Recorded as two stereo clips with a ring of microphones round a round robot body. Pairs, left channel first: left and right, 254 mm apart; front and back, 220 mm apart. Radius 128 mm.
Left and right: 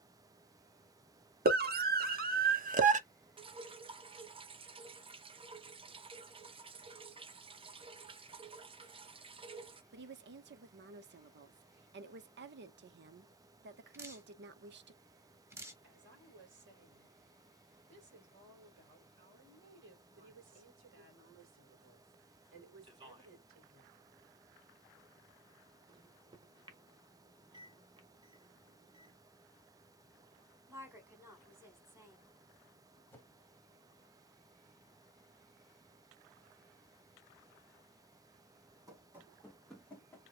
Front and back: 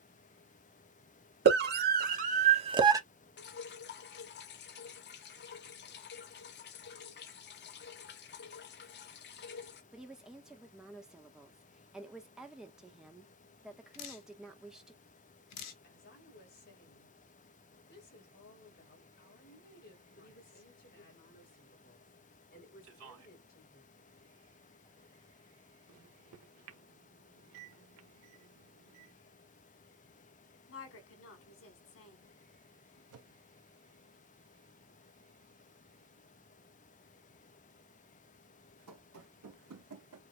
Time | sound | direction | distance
1.4 | a scream | 140° right | 1.7 m
3.4 | dripping | 25° right | 0.6 m
9.9 | a woman speaking | 95° right | 0.9 m
13.9 | dripping | 10° right | 1.3 m
15.8 | a woman speaking | 50° right | 3 m
20.2 | a woman speaking | 55° right | 3 m
22.8 | a man speaking | 160° right | 3 m
25.9 | a microwave | 165° right | 1.3 m
30.7 | a woman speaking | 10° right | 2.5 m
33.1 | a whoosh | 170° left | 1.3 m
38.9 | running footsteps | 165° right | 2 m